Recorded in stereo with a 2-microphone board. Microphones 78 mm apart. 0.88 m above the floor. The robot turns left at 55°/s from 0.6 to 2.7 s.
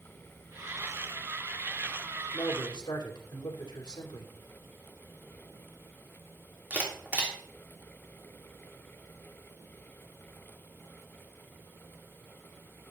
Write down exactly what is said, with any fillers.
Mildred started and looked at her simply.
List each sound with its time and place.
2.3 s a man speaking: 55° left (ahead or behind), 2.5 m; by 4.3 s 70° left (ahead or behind), 2.5 m
6.7 s a camera shutter: 25° right (ahead or behind), 2.5 m